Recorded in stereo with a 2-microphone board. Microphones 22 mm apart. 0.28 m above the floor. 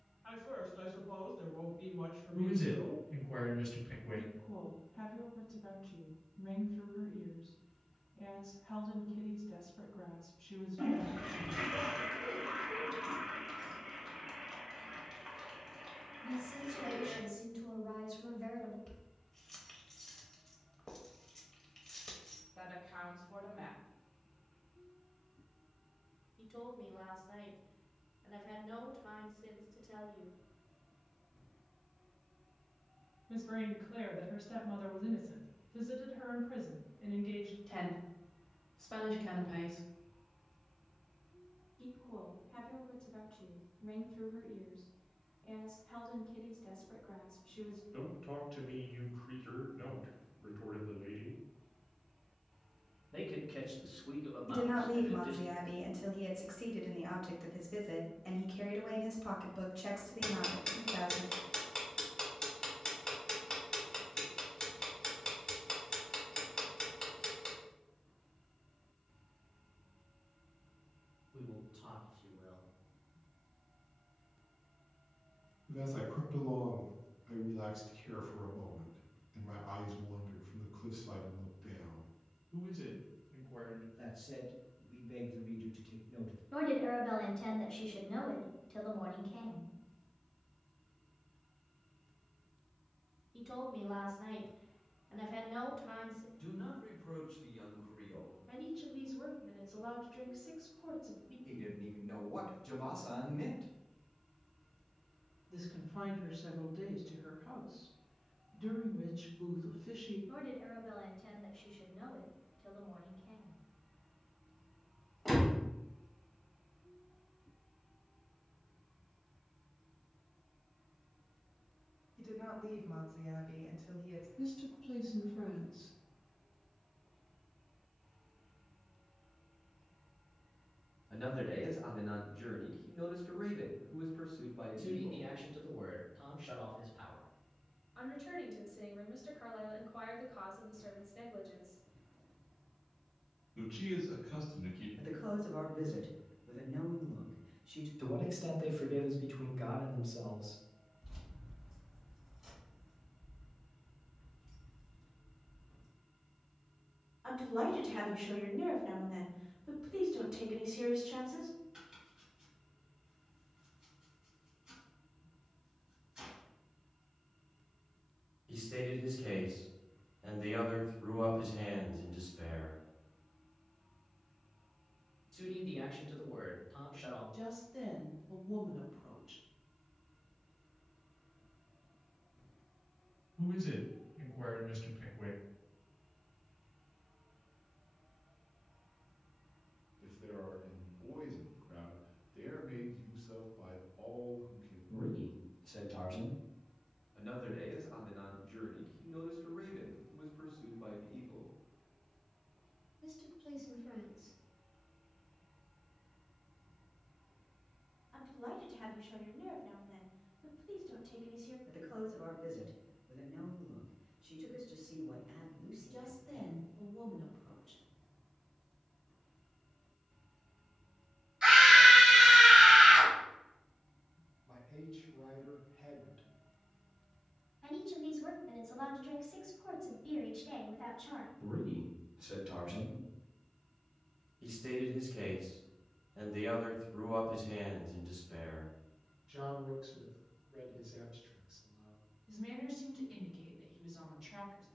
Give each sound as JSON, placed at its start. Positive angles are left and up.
{"t": 0.2, "sound": "a woman speaking", "side_deg": -35, "distance_m": 1.7}
{"t": 2.3, "sound": "a man speaking", "side_deg": 5, "distance_m": 1.6}
{"t": 4.2, "sound": "a woman speaking", "side_deg": 25, "distance_m": 1.7}
{"t": 10.8, "sound": "a toilet flushing", "side_deg": -25, "distance_m": 0.8}
{"t": 16.2, "sound": "a woman speaking", "side_deg": -35, "distance_m": 1.8}
{"t": 18.9, "sound": "keys jangling", "side_deg": 20, "distance_m": 0.6}
{"t": 22.6, "sound": "a woman speaking", "side_deg": -35, "distance_m": 1.1}
{"t": 26.4, "sound": "a woman speaking", "side_deg": 5, "distance_m": 1.0}
{"t": 33.3, "sound": "a woman speaking", "side_deg": 0, "distance_m": 1.1}
{"t": 37.7, "sound": "a woman speaking", "side_deg": 20, "distance_m": 0.9}
{"t": 41.8, "sound": "a woman speaking", "side_deg": 45, "distance_m": 1.2}
{"t": 47.9, "sound": "a man speaking", "side_deg": 0, "distance_m": 0.9}
{"t": 53.1, "sound": "a man speaking", "side_deg": -15, "distance_m": 0.9}
{"t": 54.5, "sound": "a woman speaking", "side_deg": -5, "distance_m": 0.9}
{"t": 60.2, "sound": "ticking", "side_deg": 35, "distance_m": 0.9}
{"t": 71.3, "sound": "a man speaking", "side_deg": -45, "distance_m": 1.2}
{"t": 75.7, "sound": "a man speaking", "side_deg": -5, "distance_m": 1.8}
{"t": 82.5, "sound": "a man speaking", "side_deg": -10, "distance_m": 1.7}
{"t": 83.9, "sound": "a man speaking", "side_deg": -5, "distance_m": 2.0}
{"t": 86.5, "sound": "a woman speaking", "side_deg": 30, "distance_m": 1.0}
{"t": 93.3, "sound": "a woman speaking", "side_deg": -10, "distance_m": 1.3}
{"t": 96.3, "sound": "a man speaking", "side_deg": 30, "distance_m": 1.4}
{"t": 98.5, "sound": "a woman speaking", "side_deg": -5, "distance_m": 1.6}
{"t": 101.5, "sound": "a man speaking", "side_deg": 15, "distance_m": 1.0}
{"t": 105.5, "sound": "a woman speaking", "side_deg": -10, "distance_m": 1.3}
{"t": 110.3, "sound": "a woman speaking", "side_deg": 20, "distance_m": 0.9}
{"t": 115.2, "sound": "a door slam", "side_deg": 0, "distance_m": 0.9}
{"t": 122.2, "sound": "a woman speaking", "side_deg": 0, "distance_m": 1.9}
{"t": 124.4, "sound": "a woman speaking", "side_deg": 20, "distance_m": 1.8}
{"t": 131.1, "sound": "a man speaking", "side_deg": 0, "distance_m": 1.0}
{"t": 134.8, "sound": "a man speaking", "side_deg": -25, "distance_m": 0.9}
{"t": 137.9, "sound": "a woman speaking", "side_deg": 0, "distance_m": 1.0}
{"t": 143.6, "sound": "a man speaking", "side_deg": -5, "distance_m": 1.6}
{"t": 145.0, "sound": "a woman speaking", "side_deg": -40, "distance_m": 1.1}
{"t": 148.0, "sound": "a man speaking", "side_deg": -15, "distance_m": 0.9}
{"t": 151.0, "sound": "keys jangling", "side_deg": -20, "distance_m": 1.4}
{"t": 157.2, "sound": "a woman speaking", "side_deg": -30, "distance_m": 1.2}
{"t": 161.7, "sound": "chopping", "side_deg": -40, "distance_m": 1.5}
{"t": 168.5, "sound": "a man speaking", "side_deg": -30, "distance_m": 1.5}
{"t": 175.3, "sound": "a man speaking", "side_deg": 20, "distance_m": 1.2}
{"t": 177.3, "sound": "a woman speaking", "side_deg": -20, "distance_m": 1.0}
{"t": 183.4, "sound": "a man speaking", "side_deg": 5, "distance_m": 1.8}
{"t": 190.0, "sound": "a man speaking", "side_deg": -15, "distance_m": 0.9}
{"t": 194.9, "sound": "a man speaking", "side_deg": 25, "distance_m": 1.9}
{"t": 197.2, "sound": "a man speaking", "side_deg": 15, "distance_m": 0.9}
{"t": 203.0, "sound": "a woman speaking", "side_deg": -15, "distance_m": 0.9}
{"t": 208.1, "sound": "a woman speaking", "side_deg": -15, "distance_m": 2.0}
{"t": 211.7, "sound": "a woman speaking", "side_deg": -35, "distance_m": 1.0}
{"t": 215.9, "sound": "a woman speaking", "side_deg": 0, "distance_m": 0.9}
{"t": 221.4, "sound": "a scream", "side_deg": -40, "distance_m": 1.5}
{"t": 224.5, "sound": "a man speaking", "side_deg": 25, "distance_m": 1.5}
{"t": 227.6, "sound": "a woman speaking", "side_deg": 5, "distance_m": 1.8}
{"t": 231.4, "sound": "a man speaking", "side_deg": -45, "distance_m": 1.2}
{"t": 234.4, "sound": "a man speaking", "side_deg": -15, "distance_m": 0.9}
{"t": 239.3, "sound": "a man speaking", "side_deg": -20, "distance_m": 1.6}
{"t": 242.3, "sound": "a woman speaking", "side_deg": -25, "distance_m": 1.5}